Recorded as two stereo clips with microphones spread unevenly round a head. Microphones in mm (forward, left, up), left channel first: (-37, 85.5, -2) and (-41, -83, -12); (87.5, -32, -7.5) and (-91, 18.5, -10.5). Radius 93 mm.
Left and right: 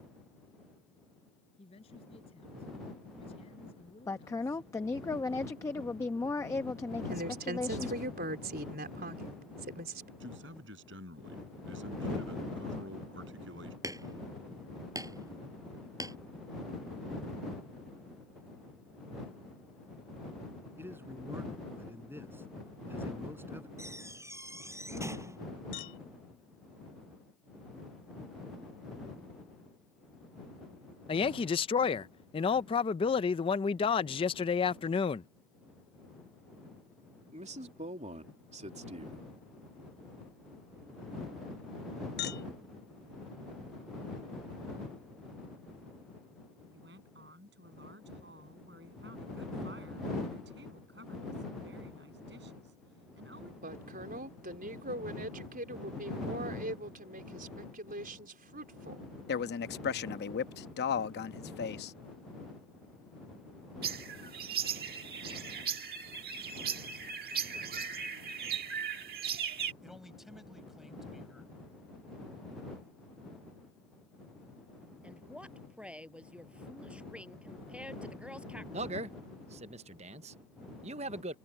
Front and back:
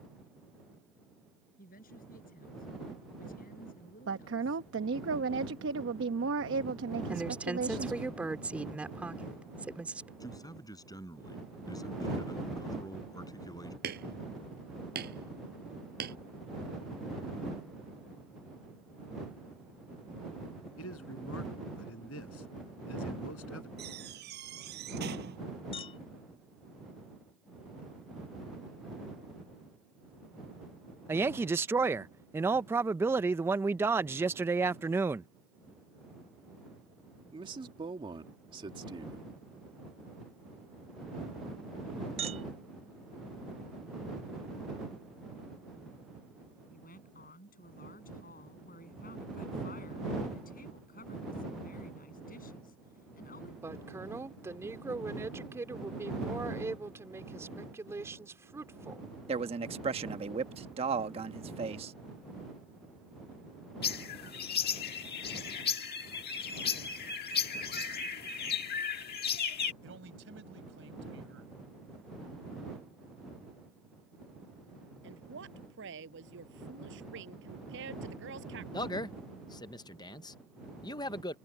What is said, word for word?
He ventures the attempt, which ends in little But, Colonel, the Negro, when educated, will be more able to make his And there's ten cents for your bird seed in that pocket, said Missus To savages generally, there's a method of oral articulation. It is remarkable that in this, as in most other... A Yankee destroyer. In all probability, the one we dodged yesterday afternoon. Missus Beaumont, said Steve. He went on to a large hall where he found a good fire and a table covered with some very nice dishes. And Owen... But, Colonel, the Negro, when educated, will be more able to make his speculations fruitful. There was an expression of a whipped dog on his face. It only timidly claimed to be heard. And what, pray, was your foolish ring compared to the girl's car? Duggar, said Mister Dance, you have a good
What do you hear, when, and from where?
1.6 s a man speaking: 30° left
4.1 s a woman speaking: 160° left
7.1 s a woman speaking: 115° right
10.2 s a man speaking: 85° right
13.8 s hammering: 160° right
20.8 s a man speaking: 10° right
23.8 s a door slam: 165° right
25.7 s a clink: 40° left
31.1 s a woman speaking: 105° left
37.3 s a man speaking: 135° right
42.2 s a clink: 105° left
46.7 s a woman speaking: 55° right
53.6 s a woman speaking: 120° right
59.3 s a man speaking: 105° left
63.8 s a bird: 50° right
69.8 s a man speaking: straight behind
75.0 s a woman speaking: 175° right
78.7 s a man speaking: 75° right